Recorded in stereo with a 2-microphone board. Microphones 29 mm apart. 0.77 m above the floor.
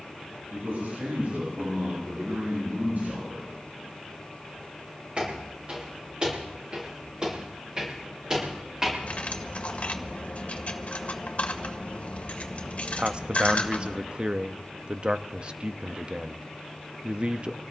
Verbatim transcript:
because the skins are online for delivering moon salad. Past the boundaries of the clearing, the darkness deepened again, relieved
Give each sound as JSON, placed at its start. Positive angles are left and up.
{"t": 0.5, "sound": "a man speaking", "side_deg": -85, "distance_m": 10.0}
{"t": 5.2, "sound": "footsteps", "side_deg": -40, "distance_m": 7.5}
{"t": 9.0, "sound": "cutlery clinking", "side_deg": 50, "distance_m": 1.7}
{"t": 13.0, "sound": "a man speaking", "side_deg": -35, "distance_m": 0.7}